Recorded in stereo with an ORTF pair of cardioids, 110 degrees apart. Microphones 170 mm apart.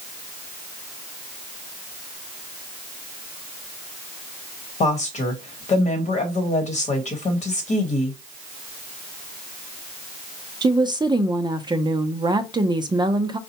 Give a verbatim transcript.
Foster, the member of the legislature from Tuskegee. She was sitting one afternoon, wrapped in these melancholy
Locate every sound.
4.8 s a woman speaking: 40° left, 1.1 m
10.6 s a woman speaking: 25° right, 0.6 m